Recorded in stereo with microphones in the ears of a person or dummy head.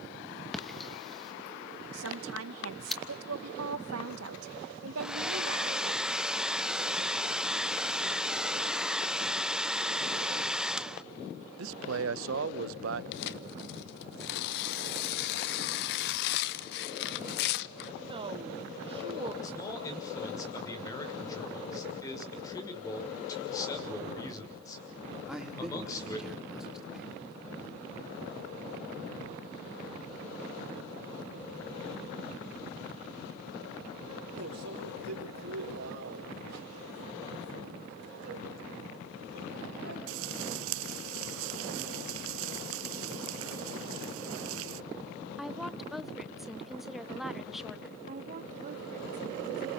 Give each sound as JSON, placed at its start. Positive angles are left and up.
{"t": 0.5, "sound": "a splash", "side_deg": 5, "distance_m": 2.5}
{"t": 1.9, "sound": "a woman speaking", "side_deg": -80, "distance_m": 1.8}
{"t": 5.0, "sound": "a hair dryer", "side_deg": -5, "distance_m": 0.5}
{"t": 11.6, "sound": "a man speaking", "side_deg": -70, "distance_m": 0.6}
{"t": 13.1, "sound": "tearing paper", "side_deg": 60, "distance_m": 0.8}
{"t": 18.0, "sound": "a woman speaking", "side_deg": -30, "distance_m": 1.5}
{"t": 19.4, "sound": "a man speaking", "side_deg": 20, "distance_m": 6.5}
{"t": 25.3, "sound": "a man speaking", "side_deg": -5, "distance_m": 5.0}
{"t": 34.4, "sound": "a microwave", "side_deg": -70, "distance_m": 5.0}
{"t": 40.1, "sound": "frying", "side_deg": -70, "distance_m": 0.6}
{"t": 45.4, "sound": "a woman speaking", "side_deg": 0, "distance_m": 1.1}
{"t": 48.1, "sound": "a woman speaking", "side_deg": -45, "distance_m": 1.0}